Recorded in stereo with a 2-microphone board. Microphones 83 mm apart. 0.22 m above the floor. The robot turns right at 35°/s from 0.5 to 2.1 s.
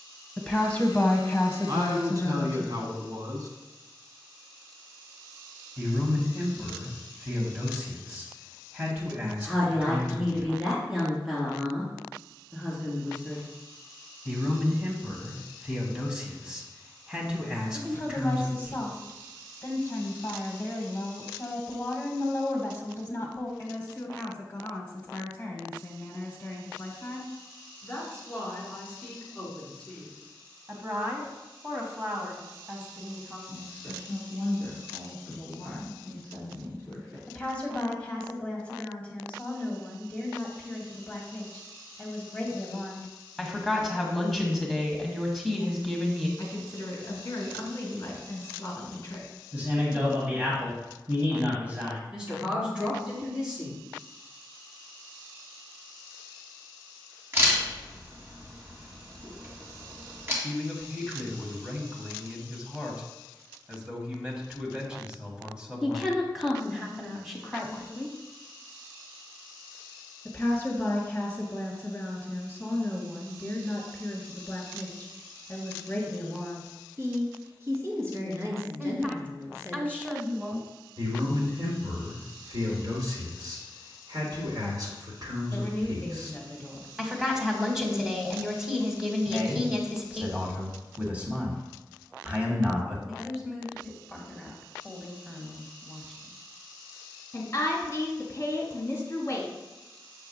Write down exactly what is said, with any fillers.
The passerby casts a glance I'll tell you how it was. The Roman Emperor Theodosius had to ask How'd you like for me to be that young fella, Mama? The husband whispered. The Roman Emperor Theodosius had to ask for terms of... Cook until the rice is soft. Then turn the fire very low, so that the water in the lower vessel does not boil. And those two accounts have gone on since my return, Mister Manners, during his lifetime. That's why I speak openly to you. A bride or a flower, as the new talking. An expression of wonder calling for the alarm came suddenly into her face. The passerby cast a glance around him, saw no one, dared not peer into the black niche, and was greatly alarmed. I forgot to have luncheon today, and your tea has given me... I consider it a very unladylike and slovenly trick. This anecdote of the apple, we need not reside. Mister Hobbs dropped into his seat. A feeling of hatred was rankling in his heart, as though he meant to avenge himself on someone. He cannot come in half an hour, she cried quickly. The passerby cast a glance around him, saw no one, dared not peer into the black niche, and was greatly alarmed. He, he seems very nice and gentlemanly, said... I'm sure he won't. The Roman Emperor Theodosius had to ask for terms of peace. There were new faces at the door. I forgot to have luncheon today, and your tea has given me hey, a keen anticipation, said Otto, with a smile. I am not, but... The others moved a bit farther out, holding firmly, watching. And I please to pay it to Mister Waite.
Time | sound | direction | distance
0.4 | a woman speaking | 25° left | 1.1 m
1.7 | a man speaking | 45° right (ahead or behind) | 1.5 m
5.8 | a man speaking | 20° right (ahead or behind) | 1.2 m
9.4 | a woman speaking | 5° right (ahead or behind) | 2.5 m
14.2 | a man speaking | 10° right (ahead or behind) | 1.3 m
17.7 | a woman speaking | 30° left (ahead or behind) | 1.3 m
23.6 | a woman speaking | 20° left (ahead or behind) | 1.1 m
27.8 | a woman speaking | 15° left (ahead or behind) | 2.5 m
30.7 | a woman speaking | 20° right (ahead or behind) | 1.4 m
33.5 | a woman speaking | 10° left (ahead or behind) | 3 m
37.3 | a woman speaking | 15° left (ahead or behind) | 1.4 m
43.4 | a woman speaking | centre (ahead or behind) | 1.3 m
46.4 | a woman speaking | 35° left (ahead or behind) | 2.0 m
49.5 | a man speaking | 20° right (ahead or behind) | 1.3 m
52.1 | a woman speaking | 10° right (ahead or behind) | 3 m
57.3 | a camera shutter | 30° right (ahead or behind) | 1.9 m
60.4 | a man speaking | 15° right (ahead or behind) | 1.3 m
65.8 | a woman speaking | centre (ahead or behind) | 1.2 m
70.2 | a woman speaking | 25° left (ahead or behind) | 1.6 m
77.0 | a woman speaking | 35° right (ahead or behind) | 3 m
78.8 | a woman speaking | 20° right (ahead or behind) | 1.8 m
81.0 | a man speaking | 55° right (ahead or behind) | 3 m
85.5 | a woman speaking | 20° left (ahead or behind) | 1.5 m
87.0 | a woman speaking | 5° right (ahead or behind) | 1.1 m
89.2 | a man speaking | 20° right (ahead or behind) | 1.4 m
93.1 | a woman speaking | 5° right (ahead or behind) | 1.4 m
97.3 | a woman speaking | 35° left (ahead or behind) | 1.9 m